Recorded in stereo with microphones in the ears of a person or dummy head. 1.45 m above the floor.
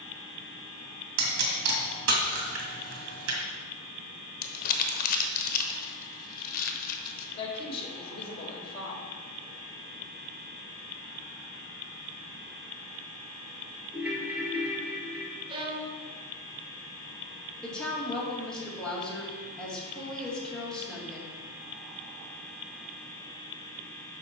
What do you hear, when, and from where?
1.2 s a pop: 85° right, 1.8 m
4.4 s crumpling: 50° left (ahead or behind), 1.1 m
7.4 s a woman speaking: 30° left (ahead or behind), 2.5 m
13.9 s a ringtone: 5° right (ahead or behind), 1.3 m
15.5 s a violin: 25° right (ahead or behind), 1.4 m
17.6 s a woman speaking: 5° left (ahead or behind), 2 m